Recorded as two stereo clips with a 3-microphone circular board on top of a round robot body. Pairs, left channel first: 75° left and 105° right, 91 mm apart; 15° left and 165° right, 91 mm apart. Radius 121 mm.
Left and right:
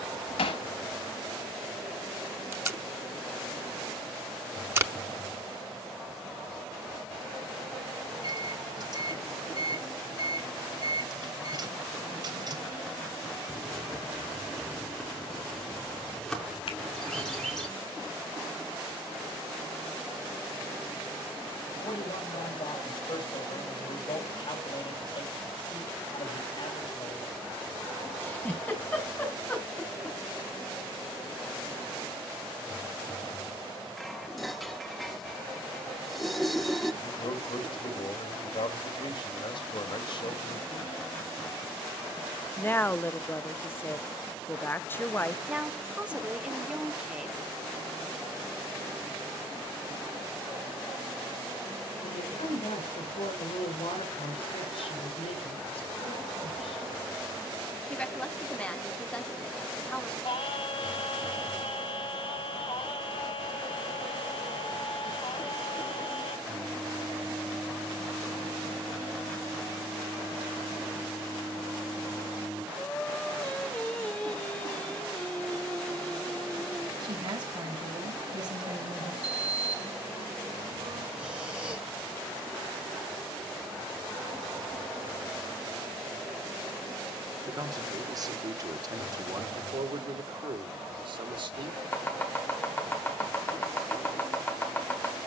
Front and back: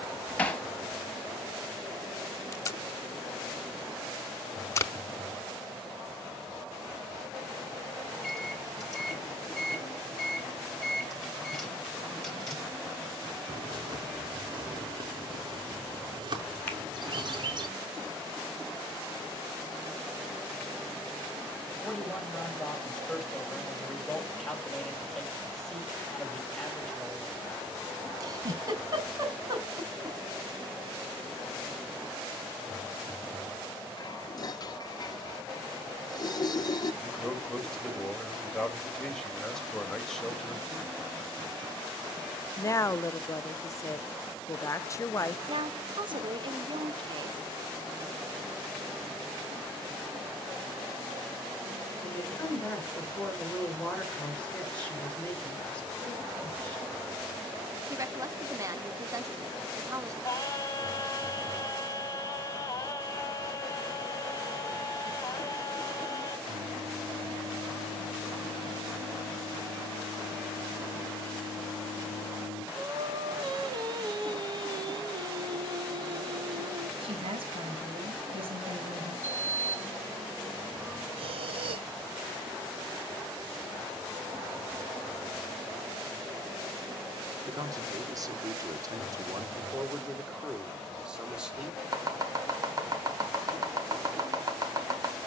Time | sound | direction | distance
0.4 | hammering | 90° left | 1.9 m
2.5 | tape being pulled | 45° right | 1.0 m
8.1 | a microwave | 70° right | 2.5 m
13.5 | a bird | 160° left | 4.5 m
16.7 | a finger snap | 85° left | 3.5 m
21.8 | a man speaking | 100° left | 3.5 m
28.2 | a giggle | 145° left | 4.5 m
34.0 | dishes clattering | 15° right | 0.7 m
37.0 | a man speaking | 100° left | 3 m
42.6 | a woman speaking | 30° left | 0.8 m
45.5 | a woman speaking | straight behind | 1.6 m
52.0 | a woman speaking | 90° left | 6 m
57.9 | a woman speaking | 150° left | 1.4 m
60.2 | singing | 65° left | 2.5 m
66.5 | singing | straight behind | 3 m
72.8 | singing | 155° left | 0.9 m
77.0 | a woman speaking | 145° right | 6 m
79.2 | a sliding door | 95° right | 2 m
81.2 | breathing | 175° left | 0.7 m
87.4 | a man speaking | 130° right | 1.9 m
89.7 | a man speaking | 85° right | 2.0 m
91.9 | chopping | 145° left | 3 m